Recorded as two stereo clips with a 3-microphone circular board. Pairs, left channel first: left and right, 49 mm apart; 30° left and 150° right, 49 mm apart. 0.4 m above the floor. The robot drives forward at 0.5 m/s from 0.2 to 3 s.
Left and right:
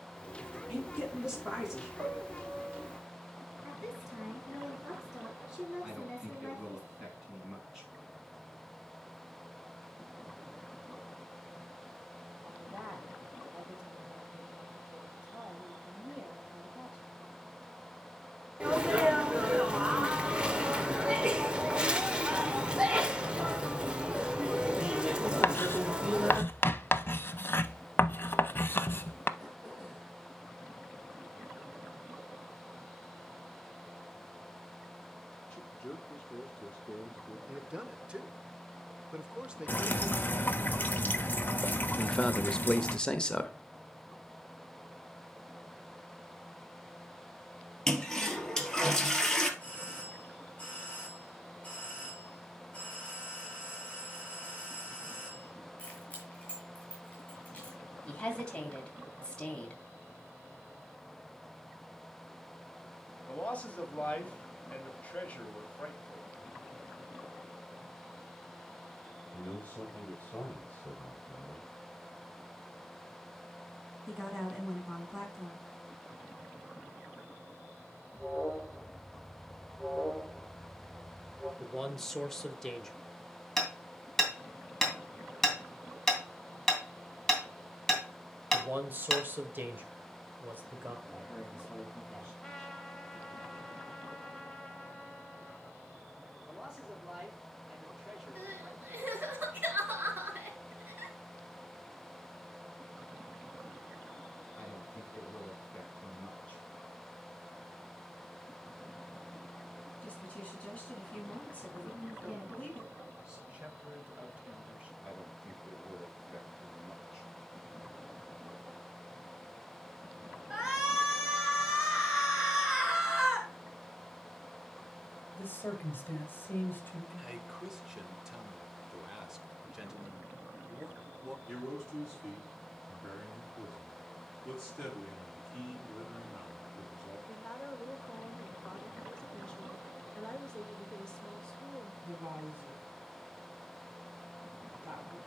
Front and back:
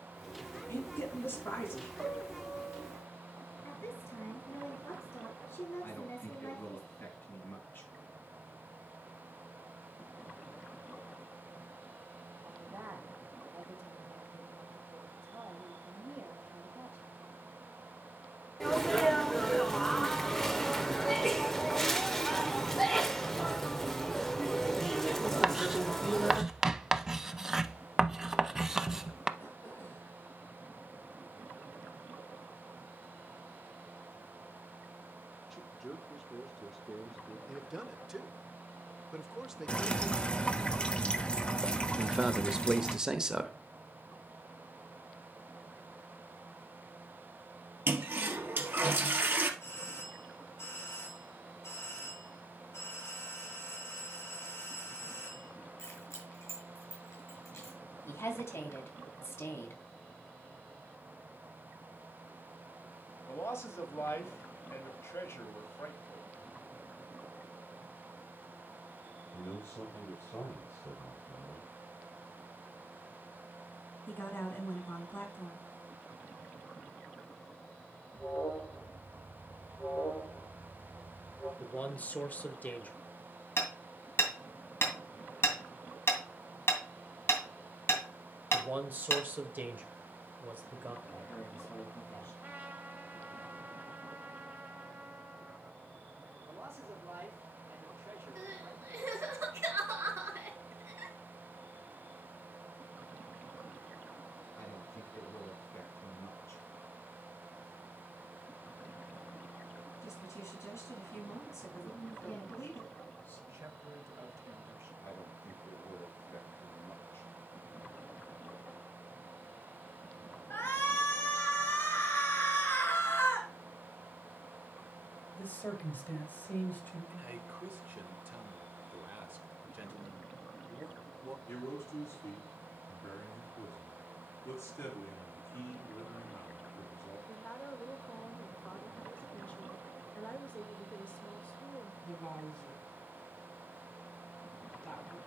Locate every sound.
0.4 s a woman speaking: 5° right, 6 m; by 1.9 s 10° right, 5.5 m
2.0 s a piano: 110° right, 2 m; by 3.0 s 120° right, 2.5 m
3.6 s a woman speaking: straight ahead, 6.5 m
5.8 s a man speaking: 10° right, 4.5 m
12.4 s a woman speaking: 155° right, 2.5 m
18.6 s a sneeze: 45° right, 0.9 m
25.4 s writing: 135° left, 0.5 m
29.4 s throat clearing: straight ahead, 6 m
35.5 s a man speaking: 140° left, 1.0 m
37.5 s a man speaking: 95° right, 0.8 m
39.7 s dripping: 85° left, 0.9 m
42.0 s a man speaking: 150° left, 0.9 m
47.9 s a toilet flushing: 170° left, 1.3 m
49.6 s a doorbell: 20° left, 6 m
55.8 s keys jangling: 30° left, 5 m
58.1 s a woman speaking: 25° left, 2.5 m
63.3 s a man speaking: 30° left, 1.7 m
69.3 s a man speaking: 40° left, 2.5 m
74.1 s a woman speaking: 10° right, 4 m
78.1 s an alarm: 5° right, 4.5 m
81.6 s a man speaking: 15° left, 0.9 m
83.6 s hammering: 10° left, 2.5 m
88.5 s a man speaking: 120° right, 1.7 m
91.1 s a man speaking: 10° left, 4 m
92.4 s a trumpet: 170° left, 1.5 m
96.5 s a man speaking: 160° right, 3 m
98.3 s crying: 135° right, 3.5 m
104.6 s a man speaking: 25° left, 5 m
110.0 s a woman speaking: 25° left, 5.5 m
111.8 s a woman speaking: 15° right, 5 m
113.5 s a man speaking: 150° right, 1.9 m
115.0 s a man speaking: straight ahead, 5.5 m
120.5 s a shout: 5° right, 6.5 m
125.3 s a man speaking: 65° left, 1.7 m
127.1 s a man speaking: 165° right, 1.2 m
131.5 s a man speaking: 10° left, 5 m
137.3 s a woman speaking: 35° left, 1.4 m
142.0 s a woman speaking: 35° right, 4 m